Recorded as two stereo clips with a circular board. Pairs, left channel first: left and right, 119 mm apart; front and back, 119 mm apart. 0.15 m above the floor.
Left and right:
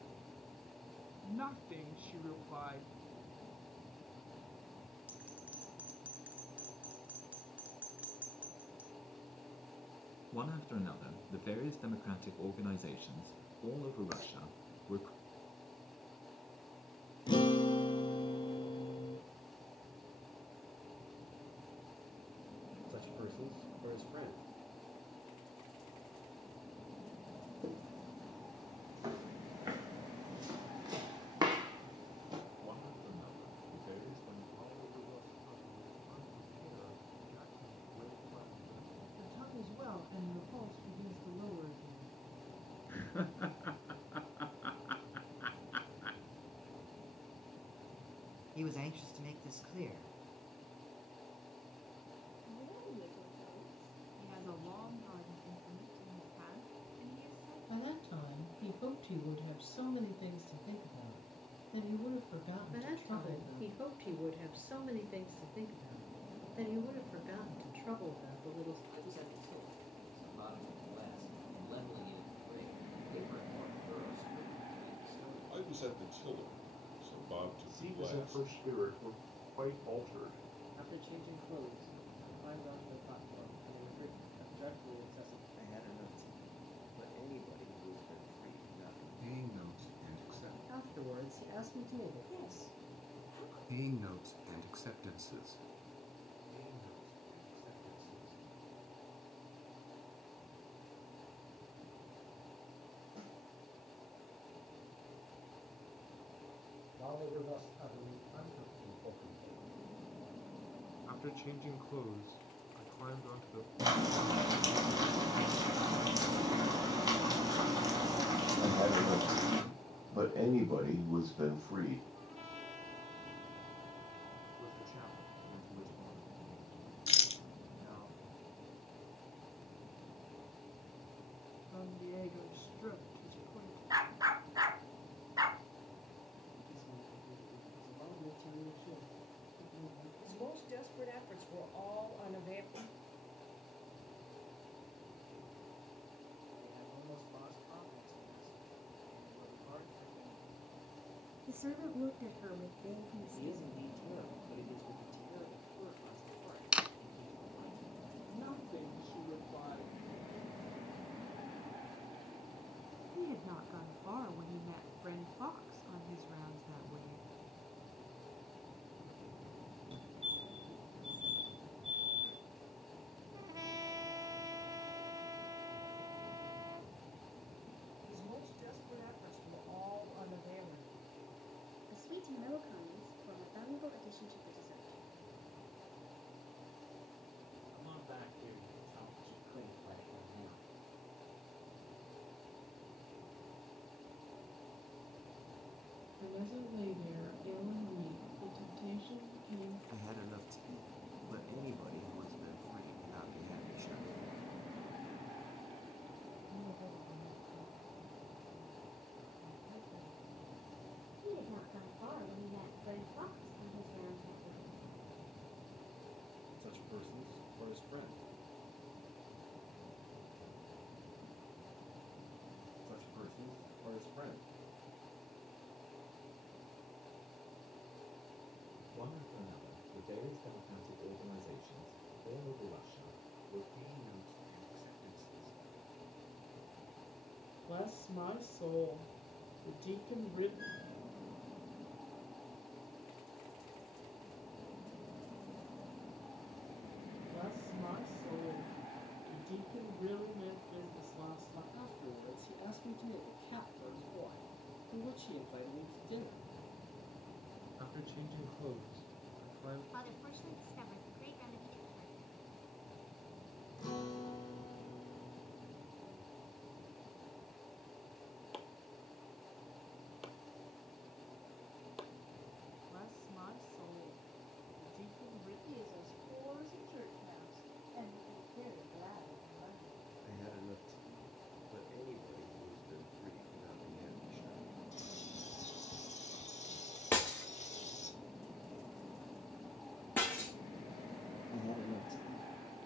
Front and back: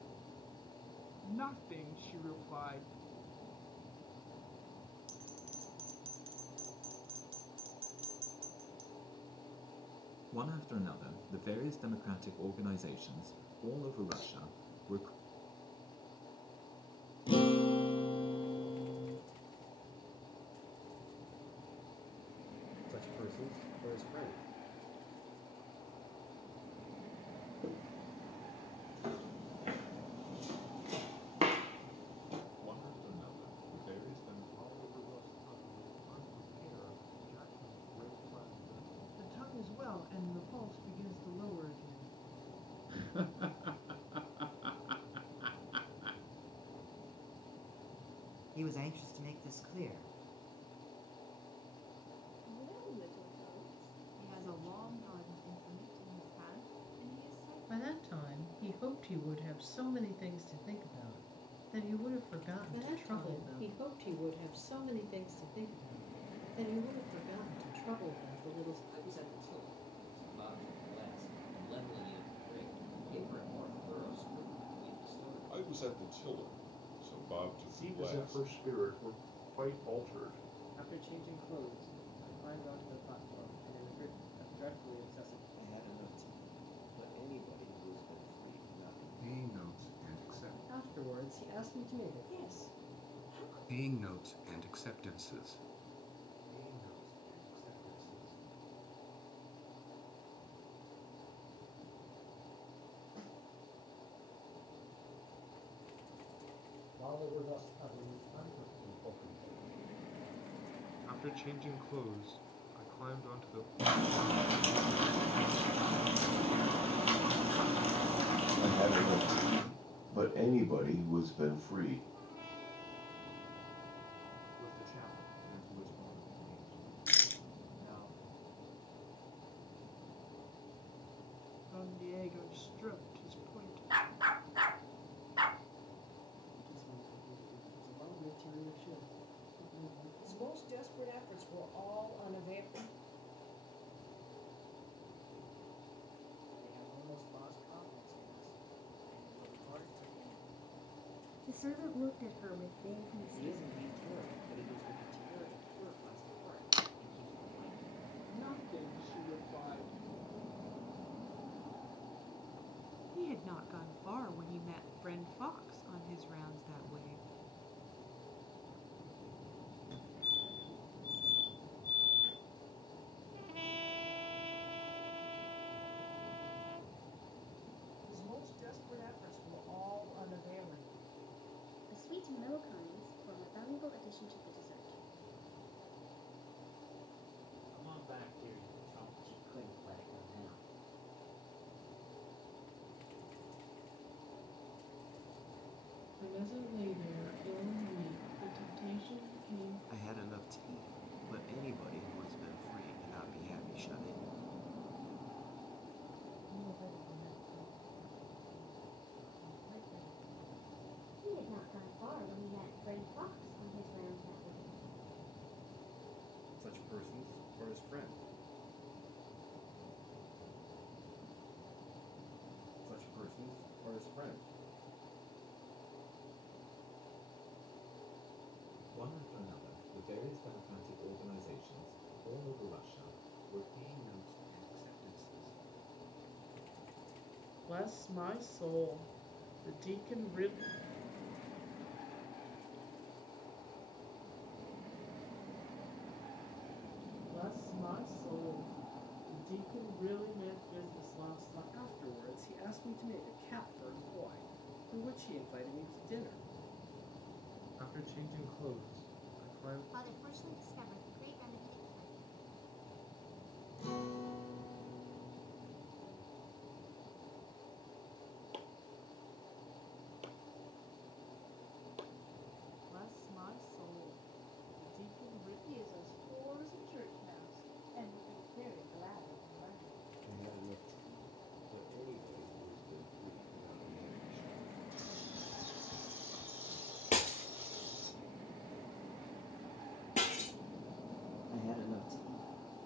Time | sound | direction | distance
1.2 | a woman speaking | 40° right | 1.0 m
5.1 | a bell | 165° right | 1.5 m
10.3 | a man speaking | 145° left | 1.3 m
14.1 | writing | 30° right | 0.5 m
17.3 | a guitar | 40° left | 0.9 m
22.9 | a man speaking | 50° right | 2 m
27.6 | footsteps | 150° right | 6.5 m
32.6 | a man speaking | 145° right | 5 m
34.5 | a man speaking | 50° right | 1.5 m
39.2 | a woman speaking | 85° right | 1.4 m
42.9 | laughter | 160° left | 1.6 m
48.5 | a man speaking | 155° right | 1.6 m
52.5 | a woman speaking | 65° left | 3 m
54.2 | a woman speaking | 155° right | 1.7 m
57.7 | a woman speaking | 95° left | 2.5 m
62.7 | a woman speaking | 165° right | 2.5 m
68.9 | a man speaking | 150° right | 5 m
75.5 | a man speaking | 110° right | 3.5 m
77.7 | a man speaking | 145° right | 6.5 m
80.8 | a man speaking | 50° right | 1.7 m
85.6 | a man speaking | 25° left | 2.5 m
89.2 | a man speaking | 115° right | 5 m
90.7 | a man speaking | 140° right | 1.8 m
92.3 | a woman speaking | 25° left | 3.5 m
93.7 | a man speaking | 95° right | 1.2 m
96.5 | a man speaking | 135° right | 6.5 m
103.2 | a snare drum | 130° right | 4.5 m
107.0 | a man speaking | 170° right | 3 m
108.8 | a man speaking | 130° right | 5 m
111.1 | a man speaking | 105° left | 1.1 m
113.8 | frying | 145° right | 3 m
118.6 | a man speaking | 145° right | 6 m
122.1 | a trumpet | 110° right | 3 m
124.6 | a man speaking | 150° right | 6 m
127.1 | a rattle | 70° left | 0.5 m
131.7 | a woman speaking | 85° left | 1.5 m
133.9 | a dog barking | 140° right | 0.7 m
136.6 | a man speaking | 30° left | 4 m
140.2 | a woman speaking | 15° left | 3.5 m
142.7 | a snare drum | 115° right | 4 m
146.6 | a man speaking | 145° right | 6 m
151.5 | a woman speaking | 125° right | 1.4 m
153.3 | a man speaking | 25° left | 4 m
156.7 | a camera shutter | 165° right | 0.6 m
158.2 | a woman speaking | 35° left | 3.5 m
163.2 | a woman speaking | 90° right | 1.2 m
169.9 | a fire alarm | 115° right | 3.5 m
173.3 | a trumpet | 150° right | 0.5 m
178.1 | a woman speaking | 120° right | 6 m
181.9 | a woman speaking | 45° right | 1.8 m
187.7 | a man speaking | 125° right | 5 m
189.2 | a man speaking | 130° right | 5.5 m
196.2 | a woman speaking | 140° right | 5 m
199.9 | a man speaking | 90° right | 1.2 m
206.5 | a woman speaking | 130° right | 3 m
211.2 | a woman speaking | 120° right | 5 m
216.6 | a man speaking | 115° right | 2.5 m
222.8 | a man speaking | 145° right | 6 m
228.9 | a man speaking | 150° right | 6.5 m
233.8 | a man speaking | 140° right | 3 m
237.7 | a woman speaking | 90° left | 2.5 m
240.6 | a squeak | 150° right | 4.5 m
247.3 | a woman speaking | 110° right | 4.5 m
251.7 | a man speaking | 65° left | 3 m
257.8 | a man speaking | 125° right | 1.5 m
259.9 | a woman speaking | 155° left | 1.4 m
263.8 | a guitar | 35° left | 2.5 m
268.5 | chopping | straight behind | 1.3 m
272.9 | a woman speaking | 175° left | 1.2 m
275.6 | a woman speaking | 145° right | 5.5 m
280.2 | a man speaking | 175° left | 2 m
284.9 | a bird | 105° left | 1.8 m
287.1 | breaking glass | 15° left | 2 m
291.5 | a man speaking | 40° left | 3.5 m